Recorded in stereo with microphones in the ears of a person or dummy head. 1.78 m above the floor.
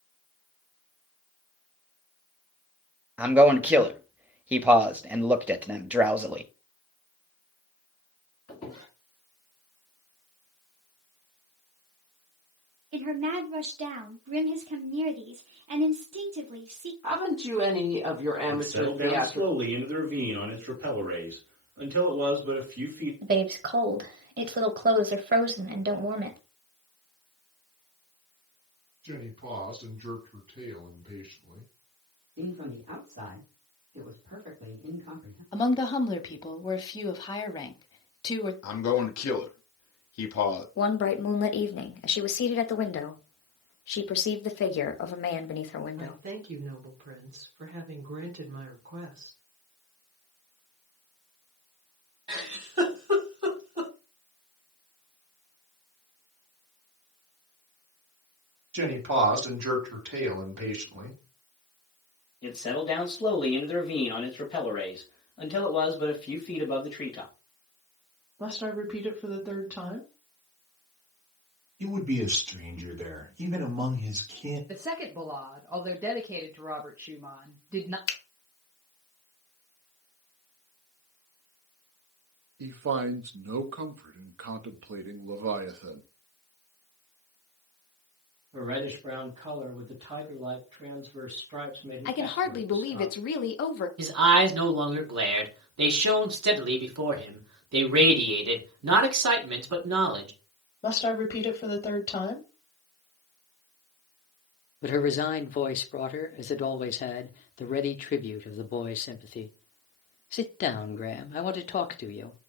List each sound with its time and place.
3.2 s a man speaking: 5° right (ahead or behind), 0.6 m
8.5 s a squeak: 20° left (ahead or behind), 1.8 m
12.9 s a woman speaking: 35° right (ahead or behind), 0.6 m
17.0 s a woman speaking: 35° right (ahead or behind), 1.0 m
18.5 s a man speaking: 55° right (ahead or behind), 2 m
23.2 s a woman speaking: 50° right (ahead or behind), 0.9 m
29.0 s a man speaking: 45° right (ahead or behind), 2.5 m
32.4 s a man speaking: 45° right (ahead or behind), 1.9 m
35.5 s a woman speaking: 25° left (ahead or behind), 0.7 m
38.6 s a man speaking: 85° left, 0.7 m
40.8 s a woman speaking: 50° left (ahead or behind), 0.6 m
46.0 s a woman speaking: 50° right (ahead or behind), 1.0 m
52.3 s a giggle: 30° right (ahead or behind), 1.5 m
58.7 s a man speaking: 60° right (ahead or behind), 1.6 m
62.4 s a man speaking: 20° left (ahead or behind), 1.3 m
68.4 s a woman speaking: 5° right (ahead or behind), 0.7 m
71.8 s a man speaking: 40° right (ahead or behind), 1.5 m
74.7 s a woman speaking: 15° right (ahead or behind), 0.5 m
78.1 s a finger snap: 50° left (ahead or behind), 0.7 m
82.6 s a man speaking: 55° right (ahead or behind), 0.5 m
88.5 s a man speaking: 25° right (ahead or behind), 1.9 m
92.0 s a woman speaking: 45° left (ahead or behind), 0.5 m
94.0 s a man speaking: 80° right, 1.0 m
100.8 s a woman speaking: 35° left (ahead or behind), 0.8 m
104.8 s a man speaking: 45° left (ahead or behind), 0.5 m